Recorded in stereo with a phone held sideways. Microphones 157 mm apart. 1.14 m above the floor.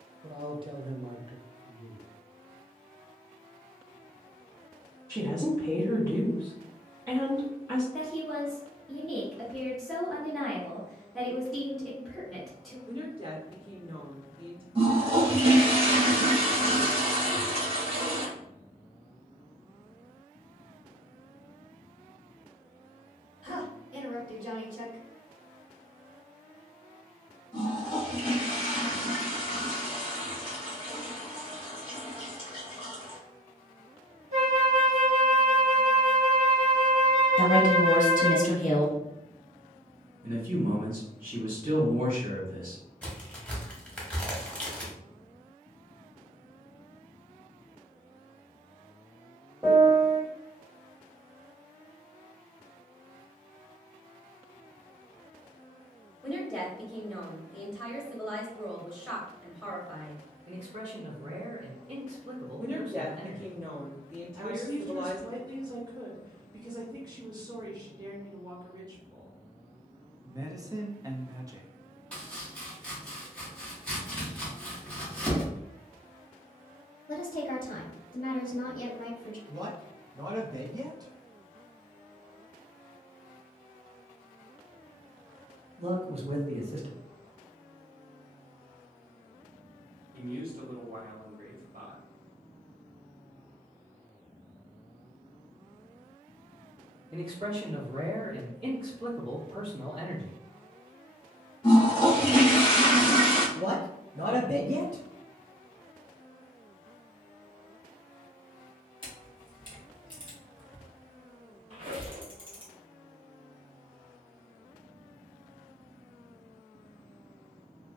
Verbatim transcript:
I'll tell him I'm you. She hasn't paid her dues. And as that he was unique appeared so undeniable that it was deemed impertinent to. When your death became known, the Ha! Interrupted Johnny Chuck. Directing Morse to Mister Hill. In a few moments, she was still more sure of this. When her death became known, the entire civilized world was shocked and horrified. An expression of rare and inexplicable. When her death became known, the entire civilized world. I did as I could. Because I think she was sorry she dared me to walk a ritual. Medicine and magic. Let us take our time. The matter is not yet ripe for... What? Not a bed yet? Luck was with the assistant. He mused a little while in grave thought. An expression of rare and inexplicable personal energy. What? Not a bed yet?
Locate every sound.
0.2 s a man speaking: 35° right (ahead or behind), 0.5 m
5.1 s a woman speaking: 20° right (ahead or behind), 0.8 m
7.9 s a woman speaking: centre (ahead or behind), 0.8 m
12.9 s a woman speaking: 35° right (ahead or behind), 1.2 m
14.8 s a toilet flushing: 40° right (ahead or behind), 1.1 m
23.4 s a woman speaking: 65° right (ahead or behind), 1.6 m
27.5 s a toilet flushing: 35° left (ahead or behind), 1.2 m
34.3 s a flute: 45° right (ahead or behind), 1.3 m
37.4 s a woman speaking: 55° left (ahead or behind), 0.8 m
40.2 s a man speaking: 65° right (ahead or behind), 1.6 m
43.0 s a crack: 10° left (ahead or behind), 0.8 m
49.6 s a piano: 20° right (ahead or behind), 1.4 m
56.2 s a woman speaking: 10° left (ahead or behind), 0.7 m
60.5 s a man speaking: 45° right (ahead or behind), 0.6 m
62.6 s a woman speaking: 20° right (ahead or behind), 0.9 m
64.3 s a woman speaking: 30° right (ahead or behind), 0.6 m
70.2 s a man speaking: 20° right (ahead or behind), 0.5 m
72.1 s chopping: 10° left (ahead or behind), 1.0 m
77.1 s a woman speaking: 55° left (ahead or behind), 0.6 m
79.5 s a man speaking: 25° right (ahead or behind), 0.6 m
85.8 s a man speaking: 45° right (ahead or behind), 0.7 m
90.1 s a man speaking: 75° right (ahead or behind), 1.4 m
97.1 s a man speaking: 35° right (ahead or behind), 1.1 m
101.6 s a toilet flushing: 35° left (ahead or behind), 0.9 m
103.5 s a man speaking: 80° right, 1.1 m
109.0 s a camera shutter: 35° right (ahead or behind), 1.1 m
111.7 s a squeak: 45° right (ahead or behind), 1.6 m